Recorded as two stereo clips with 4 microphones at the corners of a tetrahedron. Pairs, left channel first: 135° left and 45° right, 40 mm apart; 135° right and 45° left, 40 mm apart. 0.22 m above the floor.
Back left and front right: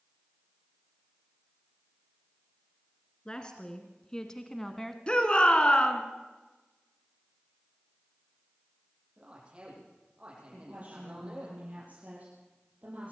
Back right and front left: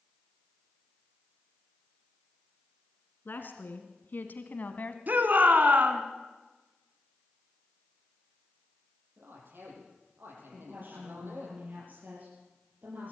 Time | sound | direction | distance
3.2 | a woman speaking | 160° right | 2.5 m
5.1 | a shout | 80° left | 2.5 m
9.2 | a man speaking | 20° left | 9.5 m
10.5 | a woman speaking | 5° left | 6.5 m